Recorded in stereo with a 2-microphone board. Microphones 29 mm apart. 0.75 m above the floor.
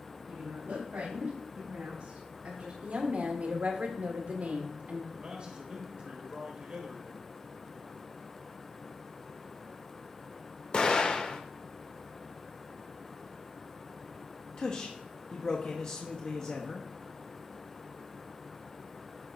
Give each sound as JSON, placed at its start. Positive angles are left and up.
{"t": 0.3, "sound": "a woman speaking", "side_deg": -80, "distance_m": 4.0}
{"t": 2.8, "sound": "a woman speaking", "side_deg": -50, "distance_m": 2.0}
{"t": 5.1, "sound": "a man speaking", "side_deg": -35, "distance_m": 1.3}
{"t": 10.7, "sound": "an explosion", "side_deg": 40, "distance_m": 1.3}
{"t": 14.6, "sound": "a man speaking", "side_deg": 30, "distance_m": 1.1}